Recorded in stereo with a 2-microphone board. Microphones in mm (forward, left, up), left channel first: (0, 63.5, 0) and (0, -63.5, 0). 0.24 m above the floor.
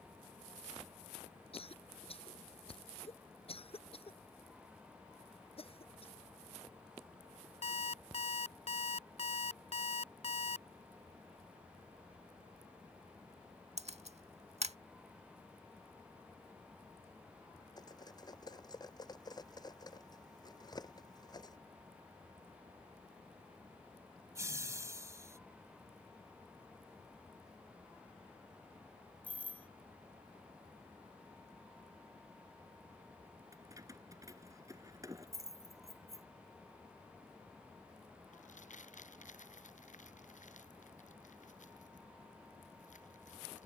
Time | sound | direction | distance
1.5 | a cough | 50° left (ahead or behind) | ?
7.6 | an alarm clock | 60° left (ahead or behind) | ?
13.8 | a camera shutter | 60° right (ahead or behind) | ?
17.8 | cutlery clinking | 30° left (ahead or behind) | ?
24.4 | laughter | 25° right (ahead or behind) | ?
29.2 | a doorbell | 10° left (ahead or behind) | ?
33.5 | keys jangling | 25° right (ahead or behind) | ?
38.3 | crumpling | 85° left | ?